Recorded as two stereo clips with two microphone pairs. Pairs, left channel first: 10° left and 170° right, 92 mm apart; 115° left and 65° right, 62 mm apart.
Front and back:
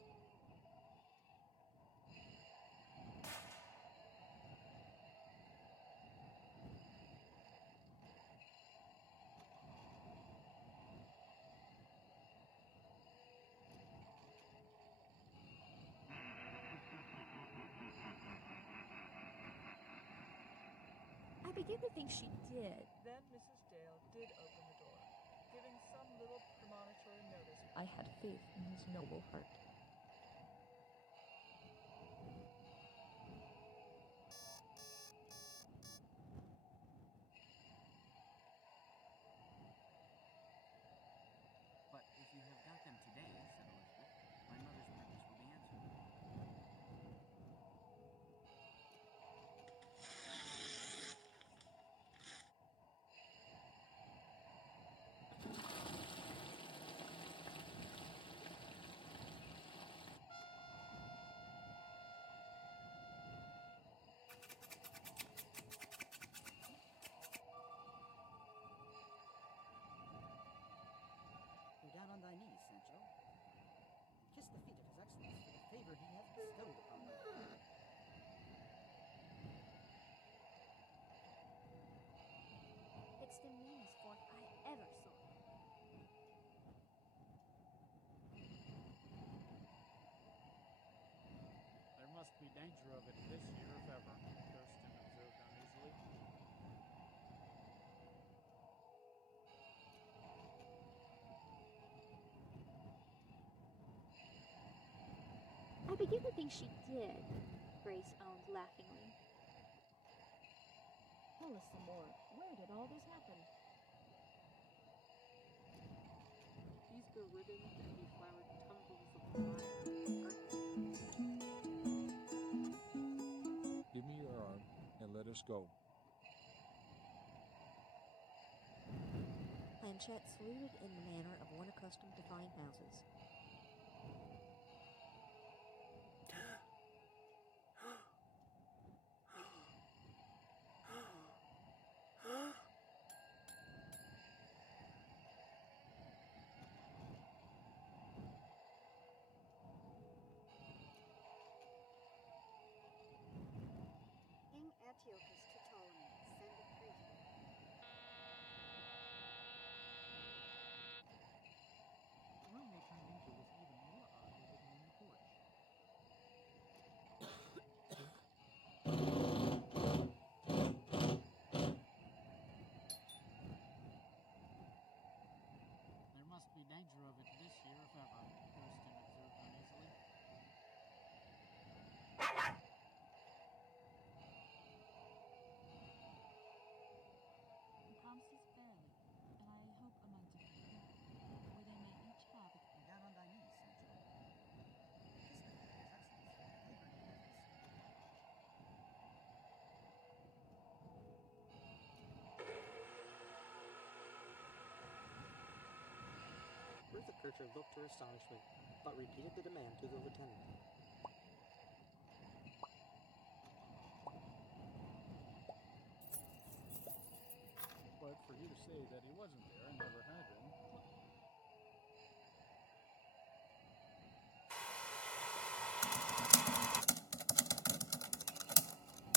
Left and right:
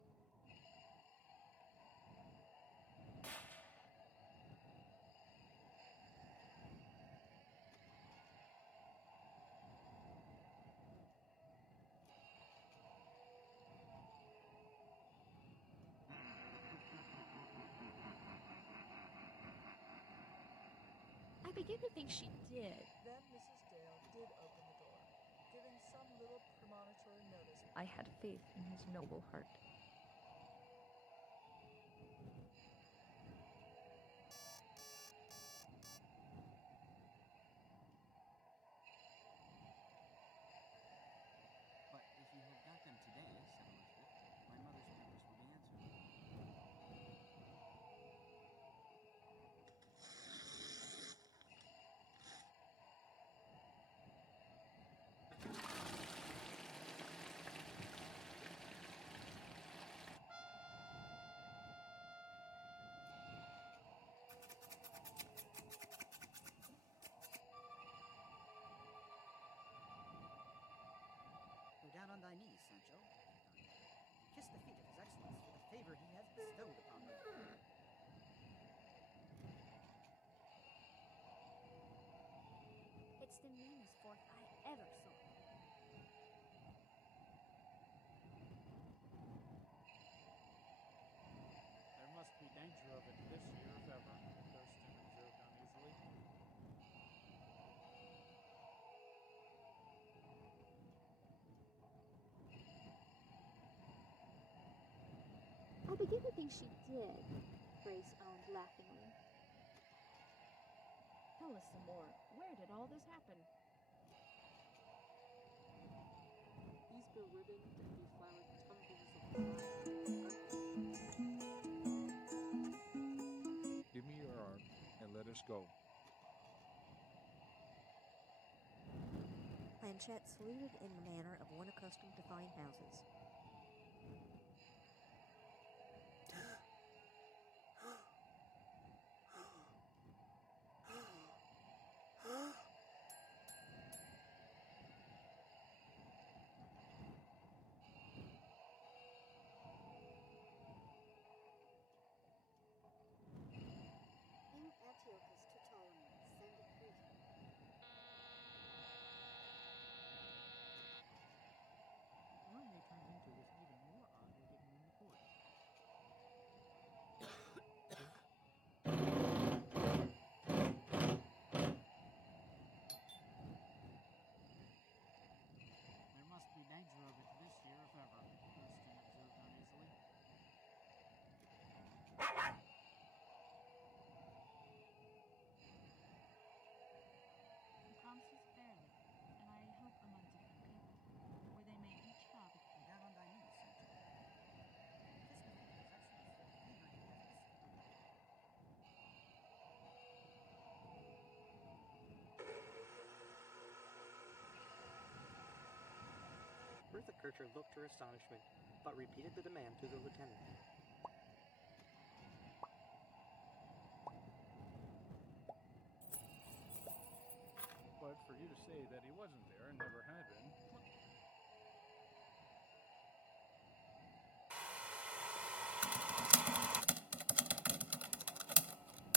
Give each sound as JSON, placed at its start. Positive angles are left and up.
{"t": 3.2, "sound": "a gunshot", "azimuth_deg": 60}
{"t": 16.1, "sound": "laughter", "azimuth_deg": -70}
{"t": 21.4, "sound": "a woman speaking", "azimuth_deg": -125}
{"t": 23.0, "sound": "a woman speaking", "azimuth_deg": -95}
{"t": 27.8, "sound": "a woman speaking", "azimuth_deg": 40}
{"t": 34.3, "sound": "an alarm clock", "azimuth_deg": 25}
{"t": 41.9, "sound": "a man speaking", "azimuth_deg": -55}
{"t": 49.7, "sound": "tearing paper", "azimuth_deg": -80}
{"t": 55.3, "sound": "a toilet flushing", "azimuth_deg": 30}
{"t": 60.3, "sound": "a trumpet", "azimuth_deg": 5}
{"t": 64.3, "sound": "scissors", "azimuth_deg": -75}
{"t": 67.5, "sound": "a violin", "azimuth_deg": -135}
{"t": 71.8, "sound": "a man speaking", "azimuth_deg": 25}
{"t": 76.4, "sound": "a squeak", "azimuth_deg": -125}
{"t": 83.2, "sound": "a woman speaking", "azimuth_deg": 70}
{"t": 92.0, "sound": "a man speaking", "azimuth_deg": -110}
{"t": 105.9, "sound": "a woman speaking", "azimuth_deg": -80}
{"t": 111.4, "sound": "a woman speaking", "azimuth_deg": -145}
{"t": 116.9, "sound": "a woman speaking", "azimuth_deg": -65}
{"t": 119.3, "sound": "a guitar", "azimuth_deg": -20}
{"t": 123.9, "sound": "a man speaking", "azimuth_deg": -170}
{"t": 129.8, "sound": "a woman speaking", "azimuth_deg": -25}
{"t": 136.3, "sound": "a gasp", "azimuth_deg": -60}
{"t": 143.1, "sound": "a buzzer", "azimuth_deg": -90}
{"t": 154.5, "sound": "a woman speaking", "azimuth_deg": -75}
{"t": 157.8, "sound": "a buzzer", "azimuth_deg": -60}
{"t": 162.5, "sound": "a man speaking", "azimuth_deg": -110}
{"t": 167.2, "sound": "a cough", "azimuth_deg": -160}
{"t": 168.8, "sound": "a drill", "azimuth_deg": 0}
{"t": 172.9, "sound": "a doorbell", "azimuth_deg": -140}
{"t": 176.1, "sound": "a man speaking", "azimuth_deg": -30}
{"t": 182.2, "sound": "a dog barking", "azimuth_deg": -80}
{"t": 187.9, "sound": "a woman speaking", "azimuth_deg": -140}
{"t": 192.8, "sound": "a man speaking", "azimuth_deg": -115}
{"t": 202.4, "sound": "a blender", "azimuth_deg": -105}
{"t": 206.9, "sound": "a man speaking", "azimuth_deg": 0}
{"t": 211.0, "sound": "a pop", "azimuth_deg": 40}
{"t": 216.0, "sound": "keys jangling", "azimuth_deg": 60}
{"t": 218.0, "sound": "a man speaking", "azimuth_deg": 0}
{"t": 219.8, "sound": "a piano", "azimuth_deg": 30}
{"t": 224.5, "sound": "a hair dryer", "azimuth_deg": -50}
{"t": 225.8, "sound": "typing on a keyboard", "azimuth_deg": -15}